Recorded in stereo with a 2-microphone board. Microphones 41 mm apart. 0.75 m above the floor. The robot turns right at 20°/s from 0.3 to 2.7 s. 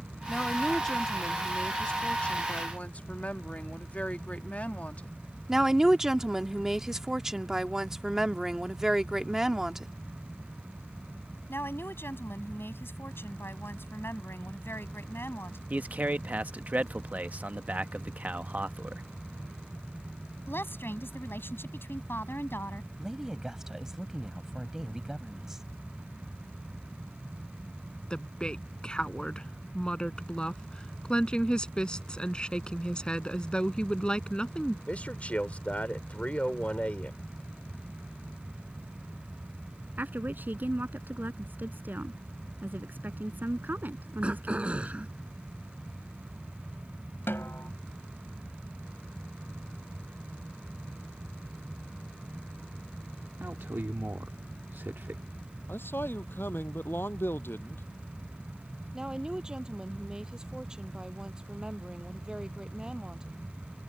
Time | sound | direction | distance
0.3 | a woman speaking | 5° left | ?
5.5 | a woman speaking | 10° right (ahead or behind) | ?
11.5 | a woman speaking | 80° left | ?
15.7 | a man speaking | 40° right (ahead or behind) | ?
20.5 | a woman speaking | 70° left (ahead or behind) | ?
23.0 | a woman speaking | 10° right (ahead or behind) | ?
28.1 | a woman speaking | 20° left (ahead or behind) | ?
34.9 | a man speaking | 35° left (ahead or behind) | ?
40.0 | a woman speaking | 55° right (ahead or behind) | ?
44.2 | throat clearing | 35° right (ahead or behind) | ?
47.3 | a snare drum | 75° left (ahead or behind) | ?
53.4 | a man speaking | 65° right (ahead or behind) | ?
55.7 | a man speaking | 70° left (ahead or behind) | ?
58.9 | a woman speaking | 20° right (ahead or behind) | ?